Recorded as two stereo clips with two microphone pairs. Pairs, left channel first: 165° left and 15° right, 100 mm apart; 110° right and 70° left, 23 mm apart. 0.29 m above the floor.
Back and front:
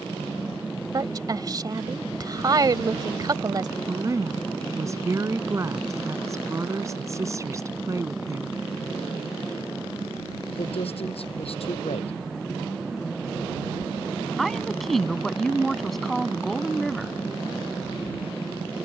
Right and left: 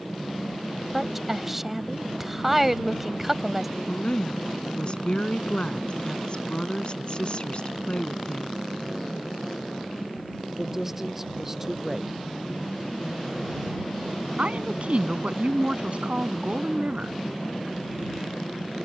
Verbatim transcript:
Such a shabby, tired-looking couple must be. Lionel was very glad to have his brothers and sisters to play with him. The distance was too great. I am the king of what you mortals call the Golden River.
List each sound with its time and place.
0.9 s a woman speaking: 5° right
3.9 s a woman speaking: 70° right
10.5 s a woman speaking: 145° left
14.4 s a woman speaking: 75° left